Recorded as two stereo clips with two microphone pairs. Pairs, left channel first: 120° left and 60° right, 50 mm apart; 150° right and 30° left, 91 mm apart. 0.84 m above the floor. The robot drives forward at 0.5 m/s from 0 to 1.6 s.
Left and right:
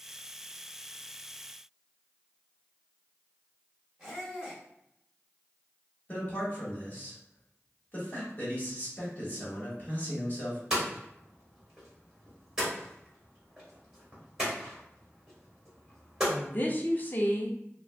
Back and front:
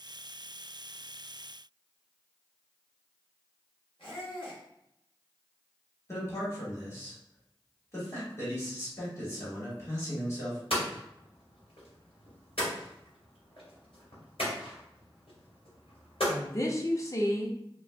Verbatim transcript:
But apart from this, the fact that he suspected someone of passing himself... This you see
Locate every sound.
4.0 s a squeak: 135° right, 1.6 m
6.1 s a man speaking: 165° left, 1.5 m
10.7 s hammering: 140° right, 2.0 m
16.3 s a woman speaking: 160° left, 0.6 m